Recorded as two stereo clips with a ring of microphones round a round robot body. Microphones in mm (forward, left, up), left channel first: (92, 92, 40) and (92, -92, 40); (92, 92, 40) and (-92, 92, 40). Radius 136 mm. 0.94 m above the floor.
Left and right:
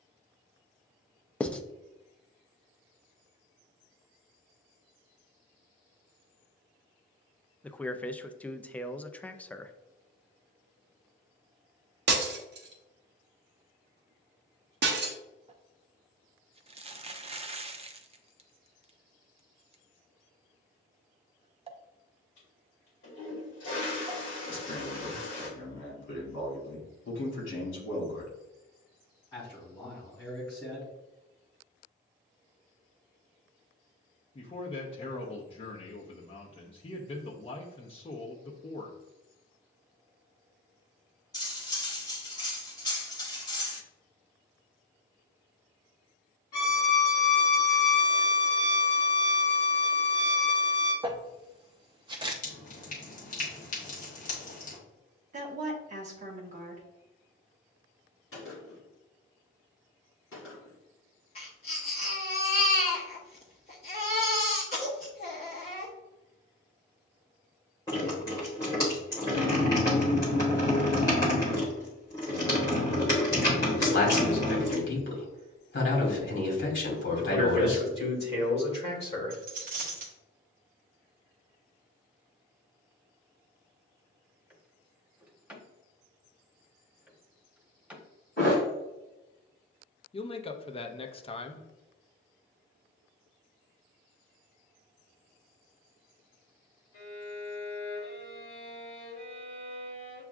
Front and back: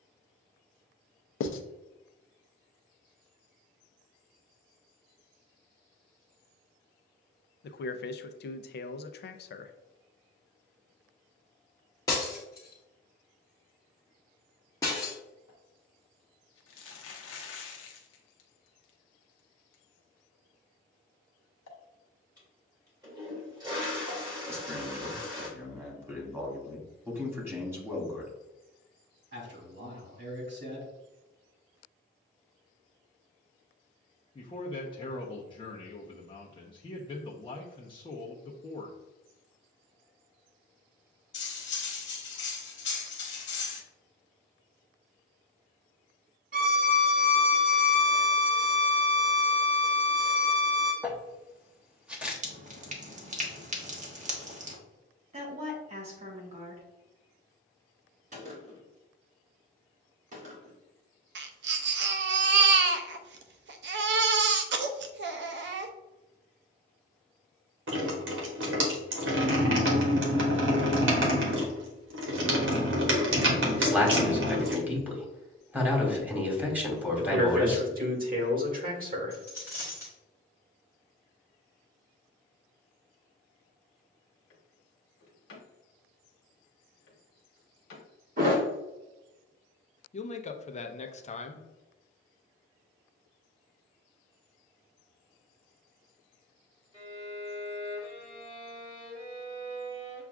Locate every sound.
1.4 s writing: 5° left, 0.5 m
7.6 s a man speaking: 10° left, 0.5 m
12.1 s breaking glass: 75° right, 0.6 m
15.5 s crumpling: 30° right, 0.6 m
22.4 s a toilet flushing: 110° left, 2 m
24.5 s a man speaking: 100° left, 2 m
29.3 s a man speaking: 160° left, 1.7 m
34.4 s a man speaking: 50° left, 0.8 m
41.3 s cutlery clinking: 20° left, 1.2 m
46.5 s a violin: 140° left, 1.7 m
51.0 s crumpling: 105° right, 0.8 m
52.4 s dripping: 135° left, 1.2 m
55.3 s a woman speaking: 130° right, 1.1 m
58.3 s a gunshot: 135° left, 2.0 m
61.4 s a baby crying: 160° left, 0.5 m
67.9 s dripping: 165° left, 1.1 m
73.8 s a man speaking: 100° left, 1.9 m
77.2 s a man speaking: 145° left, 1.7 m
79.3 s a dropped coin: 105° right, 0.7 m
84.5 s a drawer: 5° right, 1.1 m
88.4 s a thud: 145° left, 1.8 m
90.1 s a man speaking: 40° left, 0.7 m
96.9 s a violin: 115° left, 1.8 m